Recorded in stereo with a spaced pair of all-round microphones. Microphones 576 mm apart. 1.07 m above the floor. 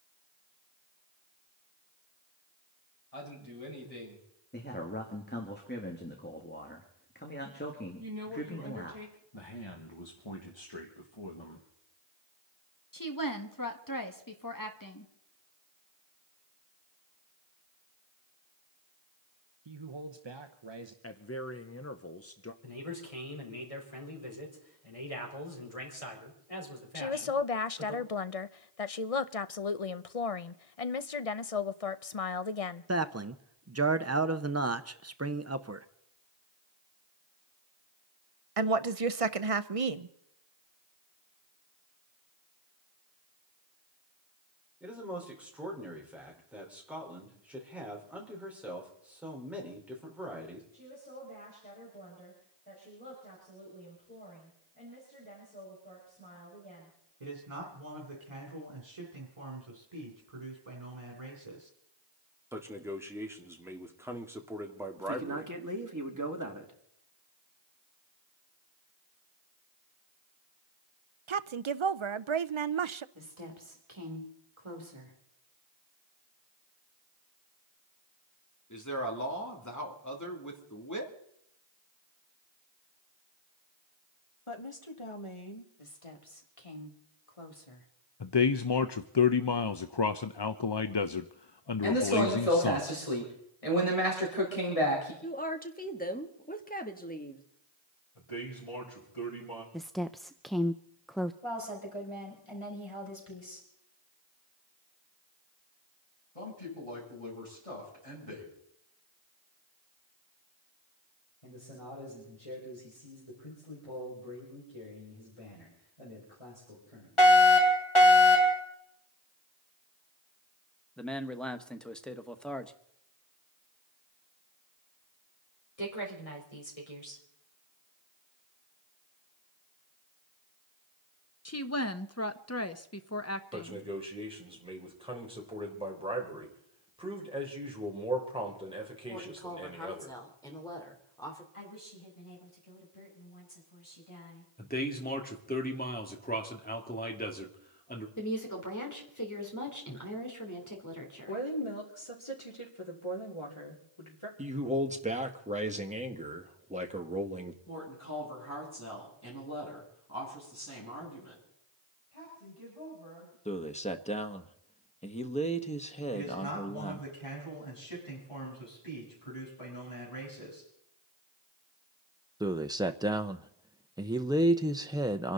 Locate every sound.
3.1 s a man speaking: 90° left, 6 m
4.5 s a man speaking: 15° left (ahead or behind), 1.9 m
8.0 s a woman speaking: 35° right (ahead or behind), 3 m
9.3 s a man speaking: 50° left (ahead or behind), 1.8 m
12.9 s a woman speaking: 35° left (ahead or behind), 2.0 m
19.6 s a man speaking: 50° right (ahead or behind), 1.0 m
21.0 s a man speaking: 25° left (ahead or behind), 0.8 m
22.6 s a man speaking: 75° left (ahead or behind), 4.5 m
26.9 s a woman speaking: 75° left (ahead or behind), 0.8 m
32.9 s a man speaking: 25° right (ahead or behind), 0.8 m
38.6 s a woman speaking: 70° right (ahead or behind), 0.9 m
44.8 s a man speaking: centre (ahead or behind), 4.5 m
50.7 s a woman speaking: 15° left (ahead or behind), 6 m
57.2 s a man speaking: 65° right (ahead or behind), 3 m
62.5 s a man speaking: 5° right (ahead or behind), 2 m
65.0 s a man speaking: 30° right (ahead or behind), 2.5 m
71.3 s a woman speaking: 55° right (ahead or behind), 0.6 m
73.2 s a woman speaking: 55° right (ahead or behind), 3 m
78.7 s a man speaking: 30° left (ahead or behind), 3 m
84.5 s a woman speaking: 60° left (ahead or behind), 2 m
85.8 s a woman speaking: 65° left (ahead or behind), 2.5 m
88.2 s a man speaking: 45° left (ahead or behind), 0.6 m
91.8 s a man speaking: 80° left, 4 m
95.2 s a woman speaking: 15° left (ahead or behind), 1.6 m
98.2 s a man speaking: 65° left (ahead or behind), 4.5 m
99.7 s a woman speaking: centre (ahead or behind), 0.5 m
101.4 s a woman speaking: 60° left (ahead or behind), 5.5 m
106.3 s a man speaking: 70° left (ahead or behind), 8.5 m
111.4 s a man speaking: 65° left (ahead or behind), 6 m
117.2 s a fire alarm: 60° left (ahead or behind), 4.5 m
121.0 s a man speaking: centre (ahead or behind), 1.1 m
125.8 s a woman speaking: 75° left (ahead or behind), 4.5 m
131.4 s a woman speaking: 25° left (ahead or behind), 0.9 m
133.5 s a man speaking: 10° right (ahead or behind), 3.5 m
139.1 s a woman speaking: 5° left (ahead or behind), 3.5 m
141.5 s a woman speaking: 60° left (ahead or behind), 8.5 m
144.6 s a man speaking: 15° left (ahead or behind), 2.5 m
148.2 s a woman speaking: 30° left (ahead or behind), 4 m
151.3 s a woman speaking: 55° left (ahead or behind), 3 m
154.4 s a man speaking: 10° right (ahead or behind), 1.7 m
157.7 s a woman speaking: 25° left (ahead or behind), 8.5 m
162.1 s a woman speaking: 60° left (ahead or behind), 7 m
163.4 s a man speaking: 10° left (ahead or behind), 1.0 m
166.1 s a man speaking: 65° left (ahead or behind), 9.5 m
172.4 s a man speaking: 5° right (ahead or behind), 0.7 m